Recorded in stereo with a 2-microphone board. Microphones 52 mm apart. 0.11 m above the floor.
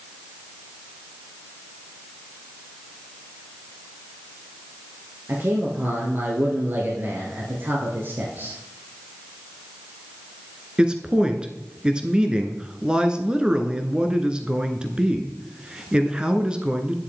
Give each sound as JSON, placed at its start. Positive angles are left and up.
{"t": 5.3, "sound": "a man speaking", "side_deg": -45, "distance_m": 1.9}
{"t": 10.8, "sound": "a man speaking", "side_deg": -20, "distance_m": 1.1}